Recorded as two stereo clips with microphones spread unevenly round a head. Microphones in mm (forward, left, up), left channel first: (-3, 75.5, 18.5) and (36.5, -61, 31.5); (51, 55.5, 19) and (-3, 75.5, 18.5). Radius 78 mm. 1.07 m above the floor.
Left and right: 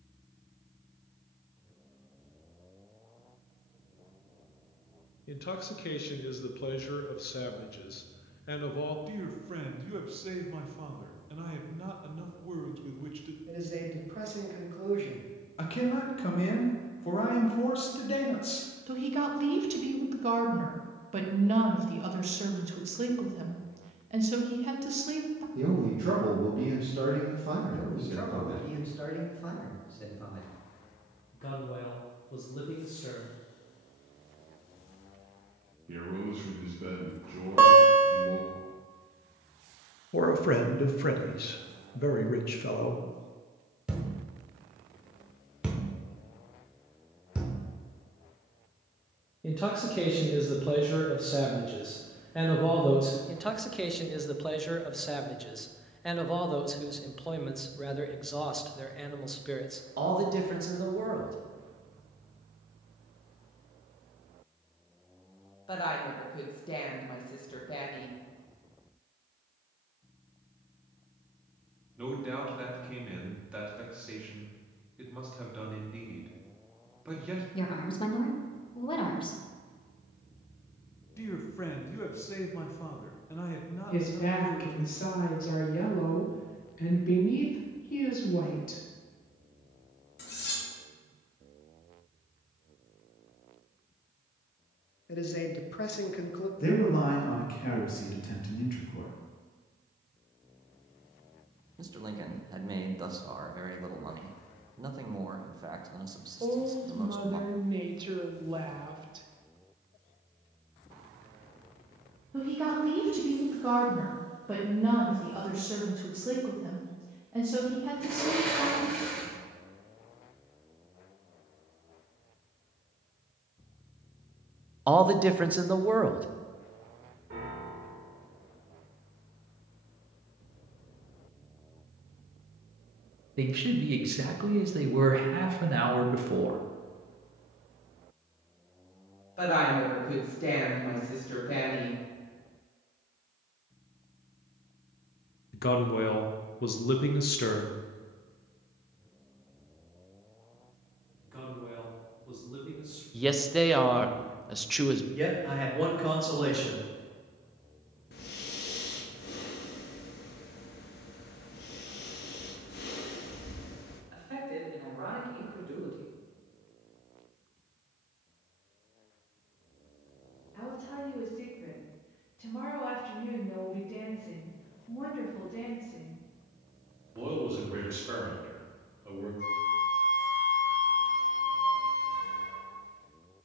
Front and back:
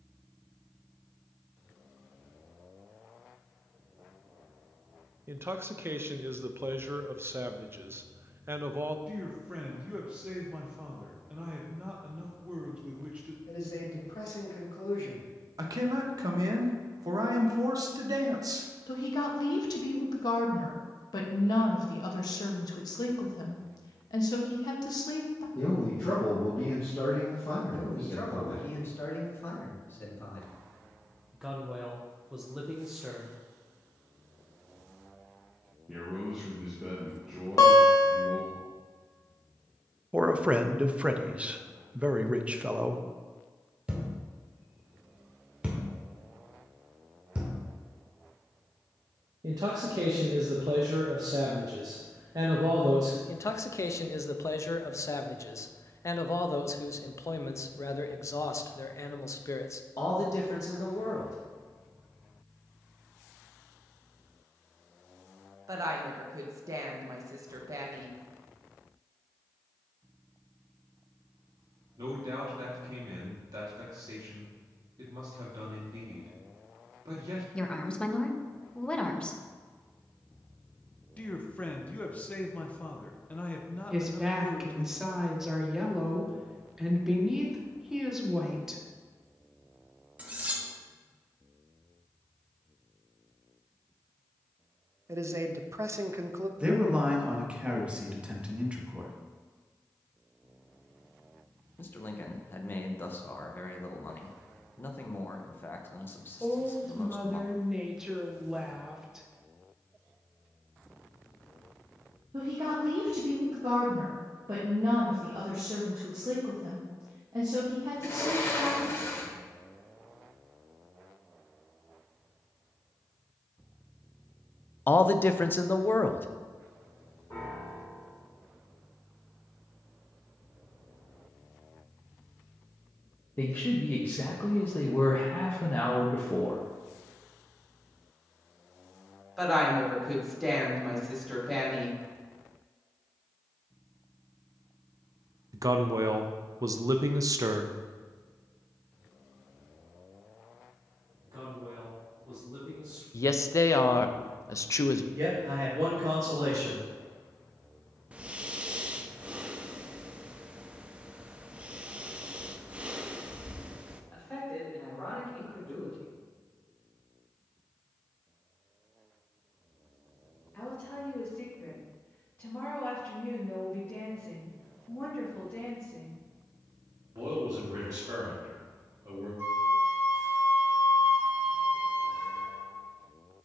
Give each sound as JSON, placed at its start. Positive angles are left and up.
{"t": 5.3, "sound": "a man speaking", "azimuth_deg": 110, "distance_m": 0.7}
{"t": 9.1, "sound": "a man speaking", "azimuth_deg": -125, "distance_m": 0.8}
{"t": 13.5, "sound": "a man speaking", "azimuth_deg": -30, "distance_m": 1.7}
{"t": 15.6, "sound": "a man speaking", "azimuth_deg": 155, "distance_m": 1.0}
{"t": 18.9, "sound": "a woman speaking", "azimuth_deg": -30, "distance_m": 1.1}
{"t": 25.6, "sound": "a man speaking", "azimuth_deg": -75, "distance_m": 1.4}
{"t": 27.7, "sound": "a man speaking", "azimuth_deg": 30, "distance_m": 2.5}
{"t": 31.3, "sound": "a man speaking", "azimuth_deg": 80, "distance_m": 1.0}
{"t": 35.9, "sound": "a man speaking", "azimuth_deg": -120, "distance_m": 0.9}
{"t": 37.6, "sound": "a guitar", "azimuth_deg": 0, "distance_m": 1.2}
{"t": 40.1, "sound": "a man speaking", "azimuth_deg": 90, "distance_m": 0.8}
{"t": 43.9, "sound": "a thud", "azimuth_deg": -140, "distance_m": 0.7}
{"t": 49.4, "sound": "a man speaking", "azimuth_deg": -170, "distance_m": 0.7}
{"t": 53.3, "sound": "a man speaking", "azimuth_deg": 20, "distance_m": 0.7}
{"t": 60.0, "sound": "a man speaking", "azimuth_deg": -60, "distance_m": 1.4}
{"t": 65.7, "sound": "a woman speaking", "azimuth_deg": 160, "distance_m": 1.1}
{"t": 72.0, "sound": "a man speaking", "azimuth_deg": -155, "distance_m": 1.7}
{"t": 77.5, "sound": "a woman speaking", "azimuth_deg": 55, "distance_m": 1.2}
{"t": 81.2, "sound": "a man speaking", "azimuth_deg": 40, "distance_m": 0.8}
{"t": 83.9, "sound": "a woman speaking", "azimuth_deg": 75, "distance_m": 1.8}
{"t": 90.2, "sound": "cutlery clinking", "azimuth_deg": 95, "distance_m": 1.6}
{"t": 95.1, "sound": "a man speaking", "azimuth_deg": 115, "distance_m": 0.7}
{"t": 96.6, "sound": "a man speaking", "azimuth_deg": 90, "distance_m": 1.8}
{"t": 101.8, "sound": "a man speaking", "azimuth_deg": -25, "distance_m": 0.8}
{"t": 106.4, "sound": "a woman speaking", "azimuth_deg": -125, "distance_m": 0.8}
{"t": 112.3, "sound": "a woman speaking", "azimuth_deg": -150, "distance_m": 1.1}
{"t": 118.0, "sound": "a sliding door", "azimuth_deg": 20, "distance_m": 1.5}
{"t": 124.9, "sound": "a man speaking", "azimuth_deg": 5, "distance_m": 0.5}
{"t": 127.3, "sound": "a piano", "azimuth_deg": -90, "distance_m": 3.0}
{"t": 133.4, "sound": "a man speaking", "azimuth_deg": -90, "distance_m": 0.8}
{"t": 139.4, "sound": "a woman speaking", "azimuth_deg": 70, "distance_m": 3.0}
{"t": 145.5, "sound": "a man speaking", "azimuth_deg": 130, "distance_m": 0.6}
{"t": 151.2, "sound": "a man speaking", "azimuth_deg": -155, "distance_m": 3.0}
{"t": 153.1, "sound": "a woman speaking", "azimuth_deg": 20, "distance_m": 0.6}
{"t": 155.1, "sound": "a man speaking", "azimuth_deg": -165, "distance_m": 1.7}
{"t": 158.1, "sound": "breathing", "azimuth_deg": 90, "distance_m": 0.7}
{"t": 164.1, "sound": "a man speaking", "azimuth_deg": -95, "distance_m": 2.5}
{"t": 170.5, "sound": "a woman speaking", "azimuth_deg": 35, "distance_m": 1.8}
{"t": 177.1, "sound": "a man speaking", "azimuth_deg": -145, "distance_m": 2.5}
{"t": 179.4, "sound": "a flute", "azimuth_deg": 110, "distance_m": 3.0}